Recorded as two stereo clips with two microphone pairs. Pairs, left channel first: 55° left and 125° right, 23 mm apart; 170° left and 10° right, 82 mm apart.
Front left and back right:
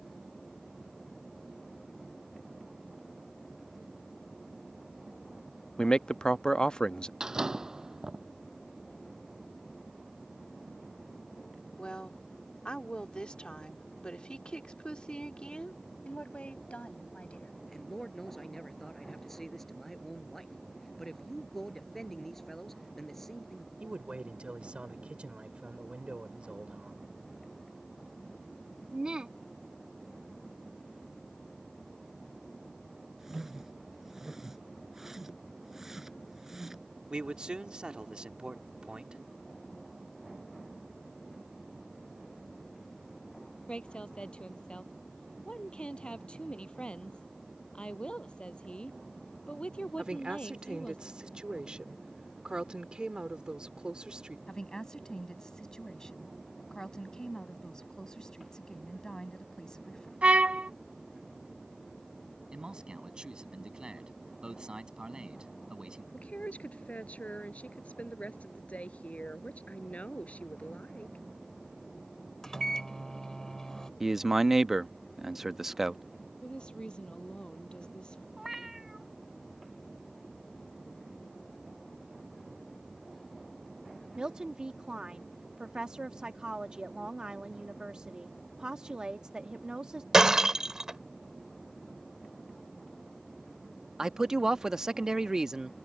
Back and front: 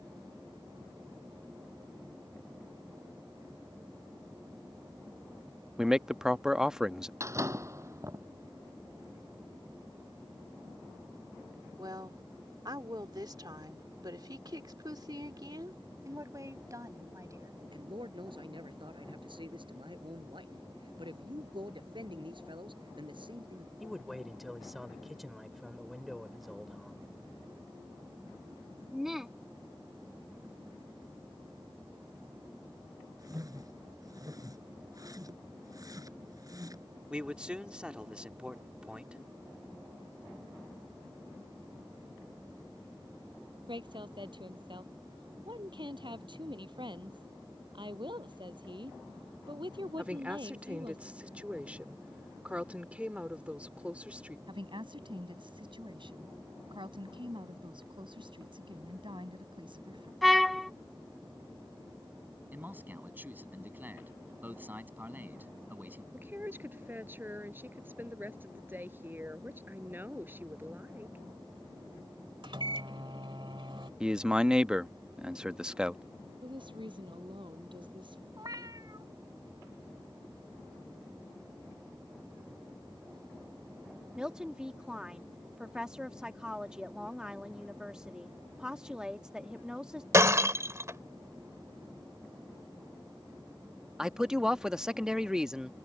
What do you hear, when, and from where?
5.8 s a man speaking: 75° left
7.2 s a door slam: 65° right
11.8 s a woman speaking: 15° left
16.1 s a woman speaking: 40° left
17.7 s a man speaking: 20° right
23.8 s a man speaking: 100° right
28.9 s a woman speaking: 95° right
33.2 s a whoosh: 55° right
37.1 s a man speaking: 85° right
43.7 s a woman speaking: 10° left
50.0 s a woman speaking: 85° right
54.5 s a woman speaking: 5° right
60.2 s a trumpet: 100° right
62.5 s a man speaking: 75° right
66.1 s a woman speaking: 55° left
72.4 s a microwave: 15° right
74.0 s a man speaking: 80° right
76.4 s a woman speaking: 5° left
78.4 s a cat meowing: 50° right
84.2 s a woman speaking: 90° right
90.1 s breaking glass: 65° right
94.0 s a man speaking: 90° right